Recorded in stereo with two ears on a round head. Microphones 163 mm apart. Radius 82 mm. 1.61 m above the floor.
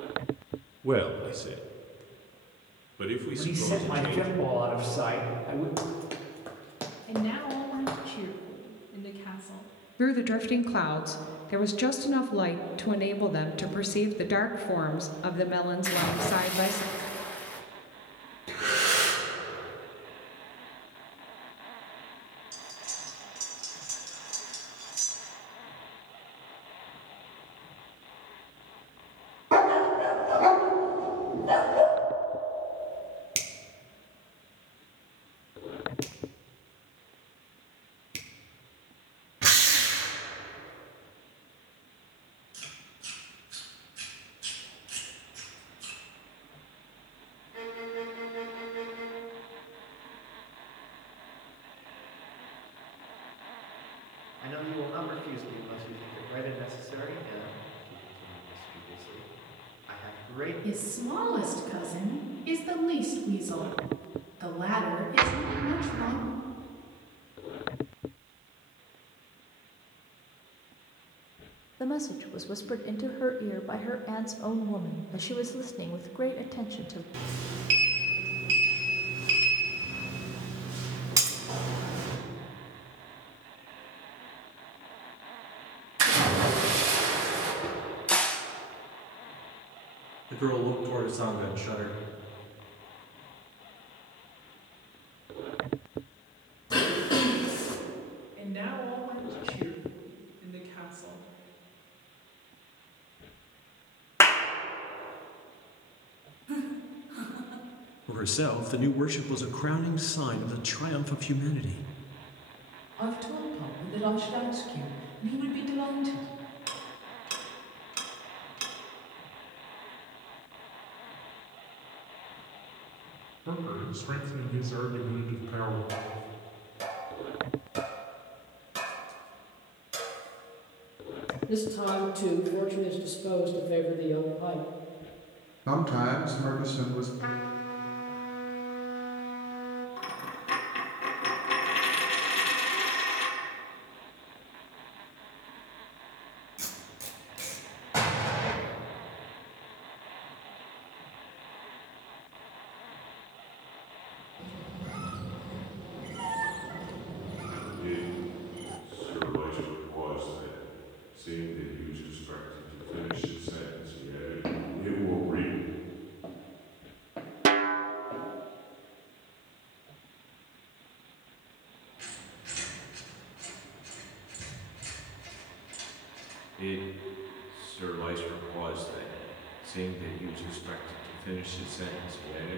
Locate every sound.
0.8 s a man speaking: 15° right (ahead or behind), 0.8 m; by 4.3 s 65° right (ahead or behind), 2 m
3.4 s a man speaking: 25° right (ahead or behind), 3.5 m
5.8 s running footsteps: 15° right (ahead or behind), 1.7 m; by 8.0 s 5° right (ahead or behind), 3 m
7.1 s a woman speaking: 30° left (ahead or behind), 1.6 m
10.0 s a woman speaking: 60° left (ahead or behind), 0.6 m
15.8 s a splash: 10° left (ahead or behind), 1.0 m
18.5 s breathing: 40° right (ahead or behind), 2.5 m
22.5 s cutlery clinking: 50° right (ahead or behind), 3 m
29.5 s a dog barking: 40° right (ahead or behind), 4 m
33.4 s a finger snap: 35° right (ahead or behind), 1.2 m
39.4 s a drill: 75° right (ahead or behind), 2.5 m
42.5 s chewing: 80° right, 3.5 m
47.5 s a violin: 45° right (ahead or behind), 3 m
54.4 s a man speaking: 85° right, 3 m
60.6 s a woman speaking: 45° right (ahead or behind), 3 m
65.2 s an explosion: 55° right (ahead or behind), 0.7 m
71.8 s a woman speaking: 20° left (ahead or behind), 0.9 m
77.1 s a sliding door: 80° right, 2.5 m
81.2 s breaking glass: 20° right (ahead or behind), 1.6 m
86.0 s a splash: 80° right, 3 m
87.6 s a crack: 5° left (ahead or behind), 0.9 m
90.3 s a man speaking: 85° right, 2.5 m
96.7 s throat clearing: 25° left (ahead or behind), 1.6 m
98.4 s a woman speaking: 55° right (ahead or behind), 3 m
104.2 s a clap: 15° left (ahead or behind), 1.2 m
106.5 s laughter: 65° right (ahead or behind), 3.5 m
108.1 s a man speaking: 80° left, 0.8 m
113.0 s a woman speaking: 55° right (ahead or behind), 3.5 m
116.7 s ticking: 50° right (ahead or behind), 2.5 m
123.5 s a man speaking: 80° right, 3 m
125.9 s tapping: 40° right (ahead or behind), 3.5 m
131.5 s a man speaking: 40° left (ahead or behind), 1.5 m
135.7 s a man speaking: 60° right (ahead or behind), 1.5 m
137.2 s a trumpet: 65° left (ahead or behind), 1.1 m
140.0 s a dropped coin: 35° left (ahead or behind), 2.0 m
146.6 s tape being pulled: 20° right (ahead or behind), 2.0 m
147.9 s an explosion: 20° right (ahead or behind), 3 m
154.4 s a squeak: 25° right (ahead or behind), 0.9 m
157.8 s a man speaking: 85° right, 3 m
164.4 s footsteps: 20° right (ahead or behind), 3.5 m; by 168.3 s 15° left (ahead or behind), 3 m
167.4 s a snare drum: 40° right (ahead or behind), 0.5 m
172.0 s a squeak: 65° right (ahead or behind), 4 m
176.6 s a man speaking: 50° right (ahead or behind), 2.0 m